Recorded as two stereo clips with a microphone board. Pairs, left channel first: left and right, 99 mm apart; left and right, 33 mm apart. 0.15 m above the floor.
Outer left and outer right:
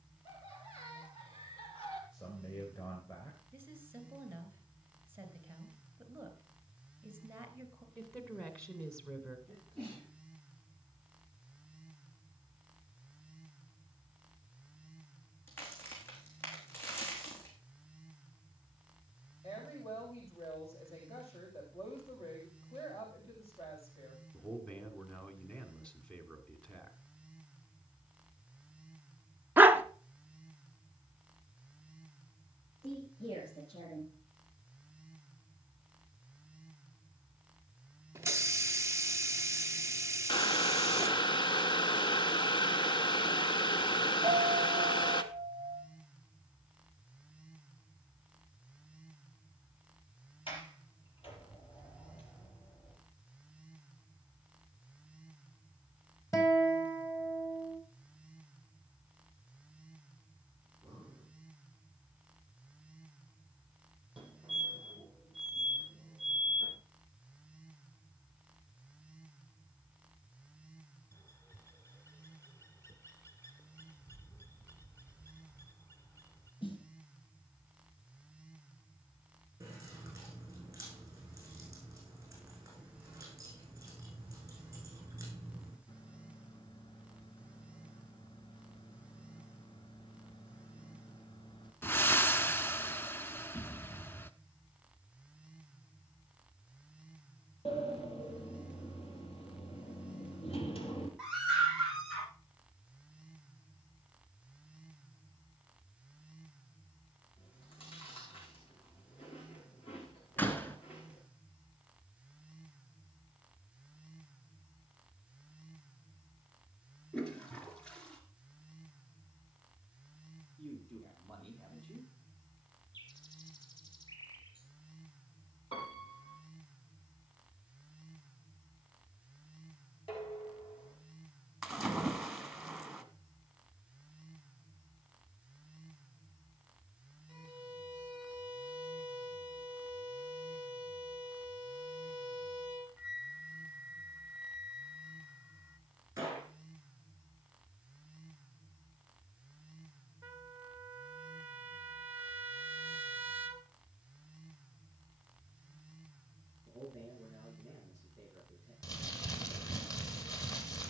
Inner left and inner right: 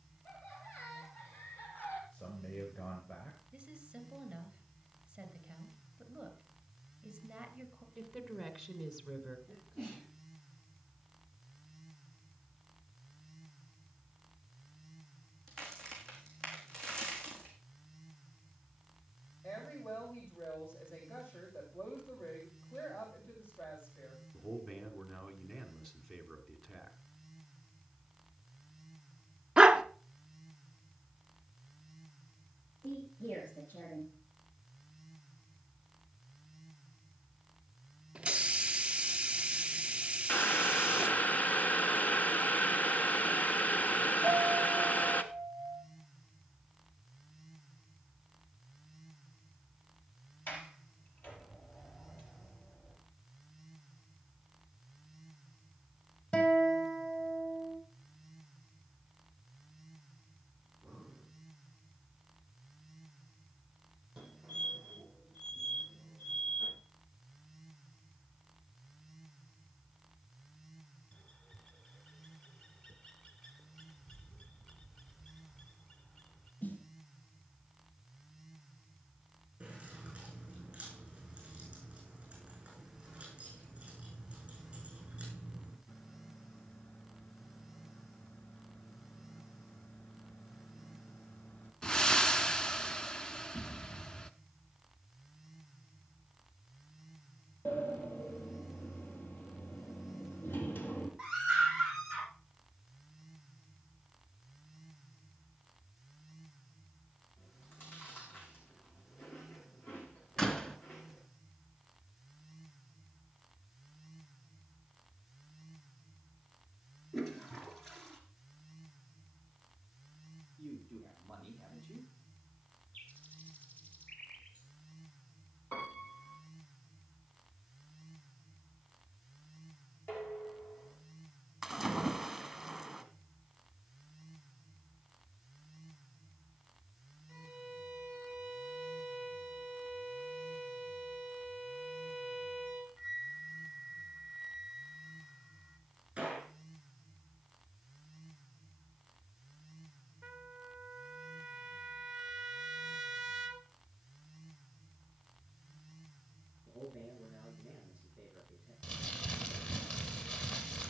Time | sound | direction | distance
0.2 | laughter | 70° left (ahead or behind) | 4.5 m
2.1 | a man speaking | 40° left (ahead or behind) | 3 m
3.5 | a woman speaking | 25° right (ahead or behind) | 2.5 m
8.0 | a woman speaking | 10° left (ahead or behind) | 1.2 m
9.5 | a sneeze | 5° left (ahead or behind) | 7.5 m
15.5 | a crack | 20° left (ahead or behind) | 4 m
19.4 | a woman speaking | 80° left | 7 m
24.3 | a man speaking | 10° left (ahead or behind) | 1.7 m
29.6 | a dog barking | 20° right (ahead or behind) | 0.7 m
32.8 | a woman speaking | 70° left (ahead or behind) | 4.5 m
38.1 | a hiss | 30° right (ahead or behind) | 0.5 m
40.3 | boiling | 50° left (ahead or behind) | 0.7 m
44.2 | a piano | 10° right (ahead or behind) | 9 m
50.5 | a sliding door | 65° left (ahead or behind) | 4.5 m
56.3 | a guitar | 35° left (ahead or behind) | 2.5 m
60.6 | breathing | centre (ahead or behind) | 6.5 m
64.2 | a fire alarm | 10° right (ahead or behind) | 9.5 m
71.1 | a bird | 30° left (ahead or behind) | 1.3 m
76.6 | a snare drum | 55° left (ahead or behind) | 2.0 m
79.6 | keys jangling | 30° right (ahead or behind) | 6.5 m
85.9 | a microwave | 50° left (ahead or behind) | 1.7 m
91.8 | breathing | 20° left (ahead or behind) | 0.5 m
97.7 | a sliding door | 75° left (ahead or behind) | 2 m
101.2 | a scream | 5° right (ahead or behind) | 9 m
107.4 | chewing | 65° left (ahead or behind) | 6.5 m
110.4 | a door slam | 20° left (ahead or behind) | 1.5 m
117.1 | a toilet flushing | 10° left (ahead or behind) | 2.5 m
120.6 | a man speaking | 10° left (ahead or behind) | 4.5 m
122.9 | a bird | 45° left (ahead or behind) | 2 m
125.7 | a piano | 70° left (ahead or behind) | 6.5 m
130.1 | dishes clattering | 65° left (ahead or behind) | 5.5 m
131.6 | a splash | 5° right (ahead or behind) | 1.3 m
137.3 | a violin | 10° right (ahead or behind) | 7 m
143.0 | a flute | 10° right (ahead or behind) | 0.9 m
146.2 | a gunshot | 30° right (ahead or behind) | 8.5 m
150.2 | a trumpet | 20° right (ahead or behind) | 1.4 m
156.7 | a man speaking | 30° right (ahead or behind) | 10 m
158.8 | crumpling | 40° left (ahead or behind) | 2.5 m